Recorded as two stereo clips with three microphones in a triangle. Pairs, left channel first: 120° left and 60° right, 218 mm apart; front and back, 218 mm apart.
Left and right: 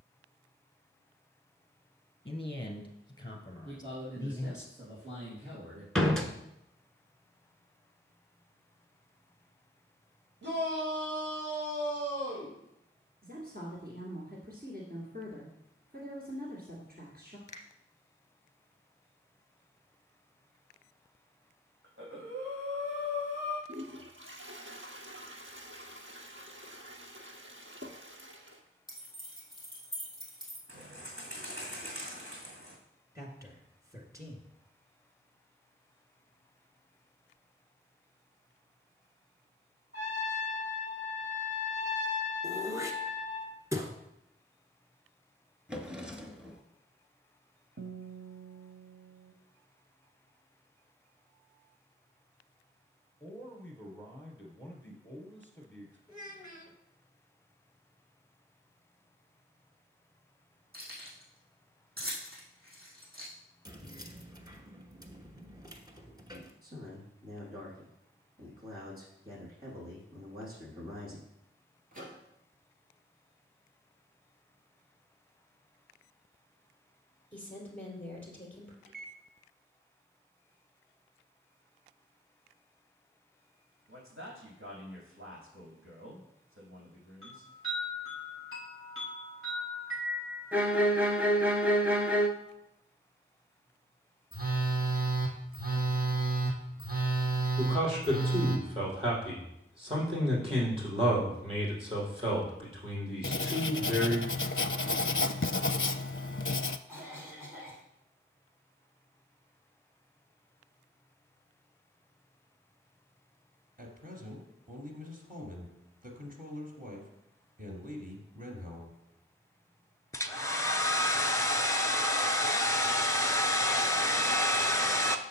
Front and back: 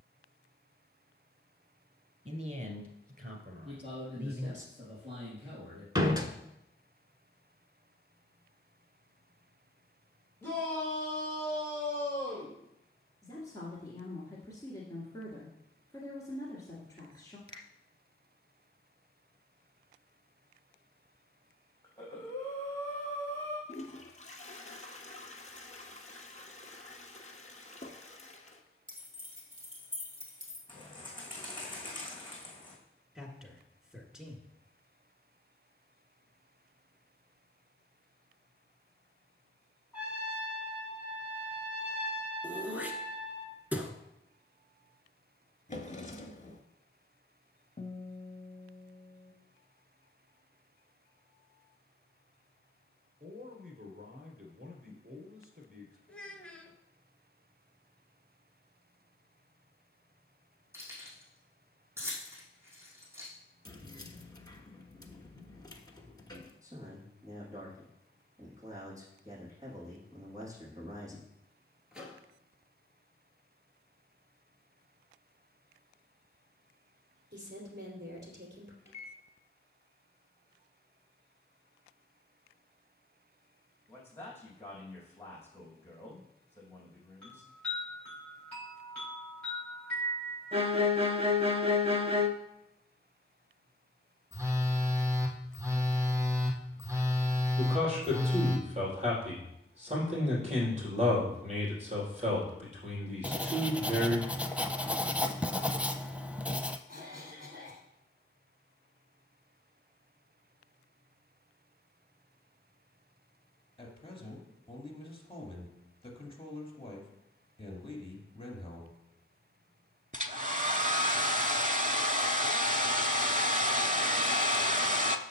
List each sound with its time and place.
2.2 s a man speaking: 160° left, 1.3 m; by 4.7 s 165° right, 2 m
3.6 s a man speaking: 125° right, 3.5 m
6.0 s a door slam: 160° right, 1.1 m
10.4 s a shout: 75° right, 3 m
13.2 s a woman speaking: 70° right, 1.9 m
17.5 s a finger snap: 145° left, 1.2 m
21.8 s breathing: 75° right, 3.5 m
23.7 s a toilet flushing: 55° right, 1.2 m
28.9 s keys jangling: 130° right, 3 m
30.7 s a bird: 70° right, 2.5 m
33.1 s a man speaking: 100° right, 1.7 m
39.9 s a trumpet: 95° right, 3.5 m
42.4 s throat clearing: 110° right, 1.1 m
45.7 s a drawer: 25° left, 1.0 m
47.8 s a guitar: 55° right, 1.8 m
53.2 s a man speaking: 160° right, 2 m
56.1 s a child speaking: 75° left, 0.9 m
60.7 s keys jangling: 100° right, 3.5 m
63.6 s keys jangling: 30° right, 1.0 m
66.6 s a man speaking: 105° right, 5 m
71.9 s a microwave: 95° right, 1.9 m
77.3 s a woman speaking: 155° right, 3 m
78.8 s a microwave: 50° right, 1.9 m
83.9 s a man speaking: 80° right, 4 m
87.2 s a chime: 85° right, 5 m
90.5 s a violin: 140° right, 0.8 m
94.3 s a phone buzzing: 105° right, 1.2 m
97.6 s a man speaking: 125° right, 4 m
103.2 s writing: 95° left, 0.5 m
106.9 s a cough: 140° right, 3.5 m
113.8 s a man speaking: 50° right, 2 m
120.1 s a hair dryer: 175° right, 0.5 m